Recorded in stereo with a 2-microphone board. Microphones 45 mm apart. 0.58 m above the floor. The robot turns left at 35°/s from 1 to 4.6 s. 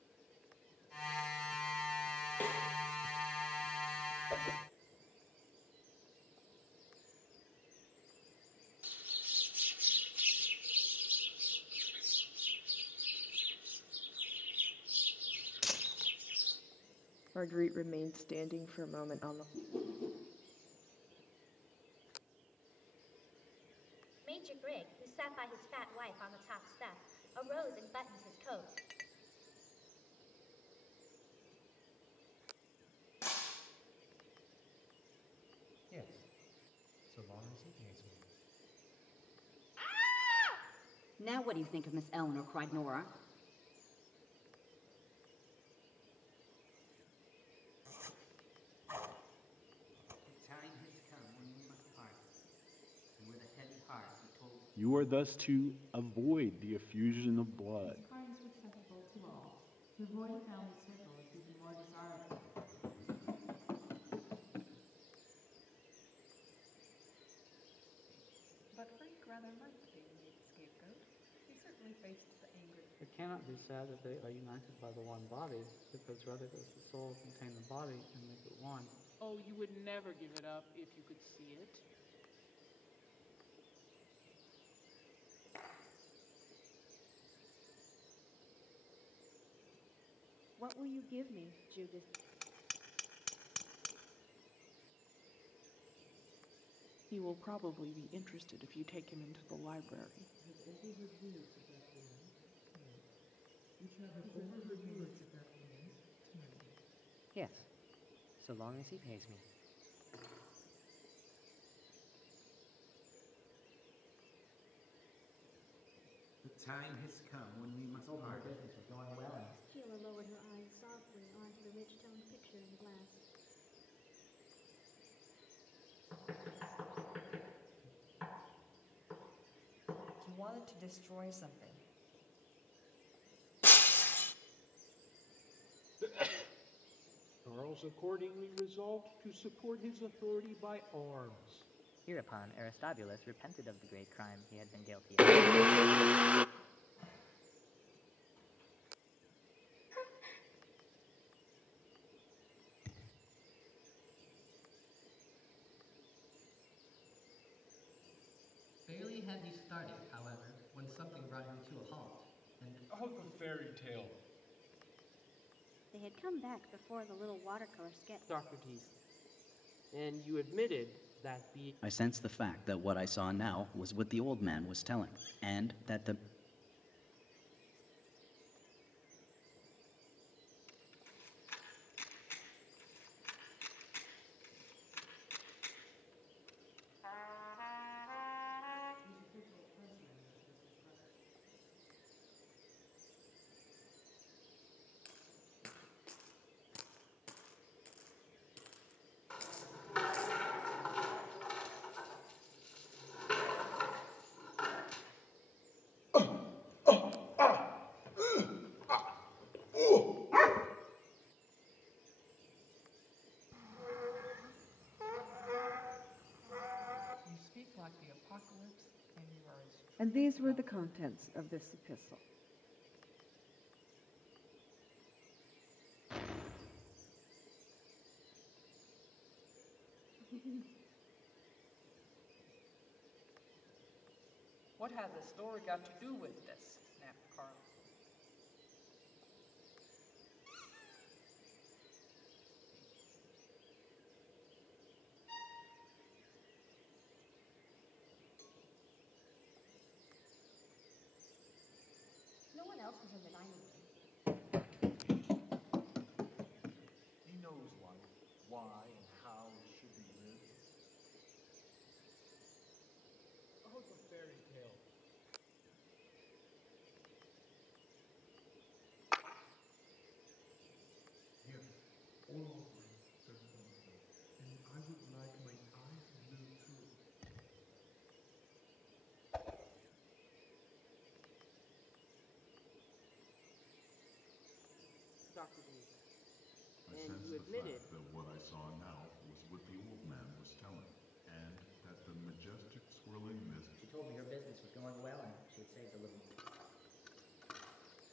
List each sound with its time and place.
2.4 s a snare drum: 40° left (ahead or behind), 10 m; by 2.6 s 45° left (ahead or behind), 10 m
4.3 s a whoosh: 15° right (ahead or behind), 0.8 m; by 4.6 s 10° right (ahead or behind), 0.8 m
8.8 s a bird: 40° right (ahead or behind), 1.4 m
15.6 s crumpling: 5° right (ahead or behind), 0.8 m
17.4 s a woman speaking: 20° left (ahead or behind), 0.7 m
19.5 s a whoosh: 25° left (ahead or behind), 5.5 m
24.2 s a woman speaking: 10° right (ahead or behind), 2 m
28.8 s a clink: 5° right (ahead or behind), 0.8 m
33.2 s breaking glass: 75° left (ahead or behind), 7.5 m
35.9 s a man speaking: 15° left (ahead or behind), 3.5 m
39.8 s a scream: 30° left (ahead or behind), 1.9 m
41.2 s a woman speaking: 10° left (ahead or behind), 1.3 m
47.9 s a zipper: 60° right (ahead or behind), 2.5 m
50.3 s a man speaking: 35° left (ahead or behind), 5.5 m
54.8 s a man speaking: 40° right (ahead or behind), 0.7 m
57.8 s a woman speaking: 80° left, 6 m
62.3 s running footsteps: 60° left (ahead or behind), 4 m; by 64.7 s 75° left (ahead or behind), 2.5 m
68.7 s a woman speaking: 45° left (ahead or behind), 3 m
73.0 s a man speaking: 40° left (ahead or behind), 2 m
79.2 s a woman speaking: 30° left (ahead or behind), 1.4 m
85.5 s a clap: 50° left (ahead or behind), 9 m
90.6 s a woman speaking: 40° right (ahead or behind), 0.9 m
92.1 s hammering: 10° left (ahead or behind), 3.5 m
97.1 s a woman speaking: 10° left (ahead or behind), 0.9 m
100.4 s a woman speaking: 40° right (ahead or behind), 7.5 m
104.1 s a woman speaking: 50° left (ahead or behind), 7.5 m
107.3 s a man speaking: 35° right (ahead or behind), 0.8 m
110.1 s cutlery clinking: 90° left, 5.5 m
116.4 s a man speaking: 75° left (ahead or behind), 6 m
117.9 s a man speaking: 35° left (ahead or behind), 4.5 m
119.7 s a woman speaking: 40° left (ahead or behind), 1.9 m
126.1 s knocking: centre (ahead or behind), 6.5 m
130.2 s a woman speaking: 5° right (ahead or behind), 3 m
133.6 s breaking glass: 55° left (ahead or behind), 0.8 m
136.0 s a sneeze: 25° right (ahead or behind), 1.6 m
137.4 s a man speaking: 15° right (ahead or behind), 1.2 m
142.1 s a man speaking: 40° left (ahead or behind), 0.7 m
145.2 s a blender: 30° right (ahead or behind), 0.5 m
146.6 s a cupboard door: 50° left (ahead or behind), 6 m
149.9 s a gasp: 45° left (ahead or behind), 1.7 m
152.8 s a thud: 30° left (ahead or behind), 5.5 m
158.9 s a man speaking: 25° left (ahead or behind), 7 m
162.9 s a man speaking: 20° left (ahead or behind), 4 m
165.9 s a woman speaking: 20° right (ahead or behind), 1.0 m
168.3 s a man speaking: centre (ahead or behind), 1.5 m
171.8 s a man speaking: 15° left (ahead or behind), 0.8 m
175.2 s cutlery clinking: 50° left (ahead or behind), 5 m
180.7 s a camera shutter: 60° left (ahead or behind), 4.5 m
187.0 s a trumpet: 85° left, 2.5 m
189.0 s a man speaking: 80° left, 7 m
195.1 s a dropped coin: 25° left (ahead or behind), 5 m
199.3 s a rattle: 25° left (ahead or behind), 6 m
206.1 s a shout: 65° left (ahead or behind), 2.5 m
210.3 s a dog barking: 5° right (ahead or behind), 1.5 m
213.5 s a squeak: 75° right (ahead or behind), 2 m
217.2 s a woman speaking: 20° right (ahead or behind), 3 m
220.0 s a woman speaking: 35° right (ahead or behind), 0.8 m
226.1 s an explosion: 15° right (ahead or behind), 0.7 m
230.2 s a giggle: 15° right (ahead or behind), 1.1 m
234.8 s a woman speaking: 15° left (ahead or behind), 3 m
240.5 s a squeak: 30° left (ahead or behind), 5.5 m
245.3 s a violin: 45° left (ahead or behind), 8.5 m
248.4 s a cowbell: 60° left (ahead or behind), 3 m
252.5 s a woman speaking: 55° left (ahead or behind), 3 m
254.3 s running footsteps: 45° right (ahead or behind), 0.8 m; by 256.8 s 20° left (ahead or behind), 2.5 m
257.2 s a man speaking: 25° right (ahead or behind), 3.5 m
263.6 s a man speaking: 65° left (ahead or behind), 3 m
269.1 s a clap: 5° left (ahead or behind), 1.5 m
271.4 s a man speaking: 55° left (ahead or behind), 8 m
277.2 s a thud: 40° left (ahead or behind), 6.5 m
279.3 s a whoosh: 10° left (ahead or behind), 2.5 m
285.4 s a man speaking: 60° left (ahead or behind), 1.5 m
286.9 s a man speaking: 65° left (ahead or behind), 5 m
293.8 s a man speaking: 30° left (ahead or behind), 7.5 m
296.3 s a dropped coin: 20° left (ahead or behind), 4 m